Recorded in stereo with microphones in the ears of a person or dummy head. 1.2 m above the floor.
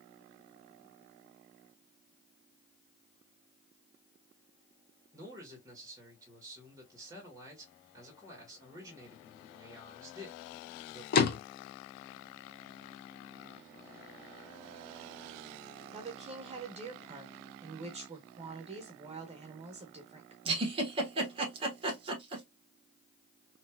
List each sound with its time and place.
5.1 s a man speaking: 20° right (ahead or behind), 1.7 m
11.1 s a door slam: 55° left (ahead or behind), 0.6 m
15.9 s a woman speaking: 35° right (ahead or behind), 1.0 m
20.4 s a giggle: 30° right (ahead or behind), 1.2 m